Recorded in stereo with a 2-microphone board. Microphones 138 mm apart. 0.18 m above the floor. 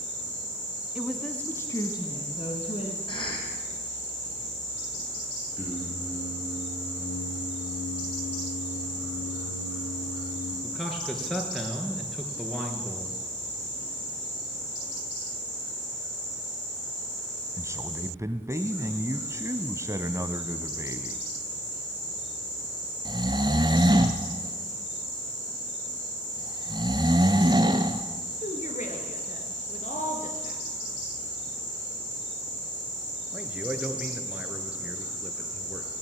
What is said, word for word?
It was this which drew to me those who had... Lukashka sat down and took the wine bowl. And so they've been bathing you too, said another to the baby. Mind you, I don't mean that Myra was merely flippant and worthless.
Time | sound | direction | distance
0.9 | a woman speaking | 5° right (ahead or behind) | 1.4 m
3.1 | a cough | 35° left (ahead or behind) | 7.5 m
5.6 | singing | 30° left (ahead or behind) | 6.5 m
10.6 | a man speaking | centre (ahead or behind) | 3.5 m
17.6 | a man speaking | 20° right (ahead or behind) | 1.1 m
23.1 | snoring | 30° right (ahead or behind) | 1.4 m
28.4 | a woman speaking | 65° left (ahead or behind) | 3.5 m
33.3 | a man speaking | 10° right (ahead or behind) | 2.5 m